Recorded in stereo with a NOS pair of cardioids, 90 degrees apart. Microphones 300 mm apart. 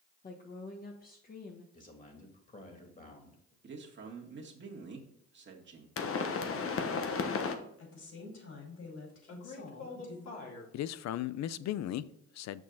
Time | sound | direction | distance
0.2 | a woman speaking | 30° left | 1.2 m
1.7 | a man speaking | 25° left | 2.5 m
3.6 | a man speaking | 40° right | 2 m
6.0 | a pop | 45° left | 1.2 m
7.8 | a woman speaking | 55° left | 4.5 m
9.3 | a man speaking | 60° left | 3 m
10.7 | a man speaking | 65° left | 0.6 m